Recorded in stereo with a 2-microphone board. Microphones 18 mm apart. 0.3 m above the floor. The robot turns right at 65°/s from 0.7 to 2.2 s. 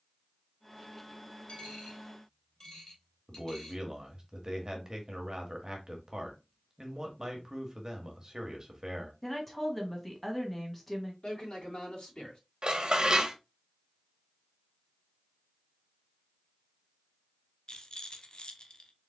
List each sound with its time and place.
1.5 s a dropped coin: 80° left, 3 m; by 3.8 s 30° left (ahead or behind), 3 m
3.3 s a man speaking: 30° right (ahead or behind), 1.6 m
9.2 s a woman speaking: 15° left (ahead or behind), 1.9 m
11.2 s a man speaking: 60° left (ahead or behind), 3 m
12.6 s dishes clattering: 45° right (ahead or behind), 0.9 m
17.7 s a rattle: 60° left (ahead or behind), 0.7 m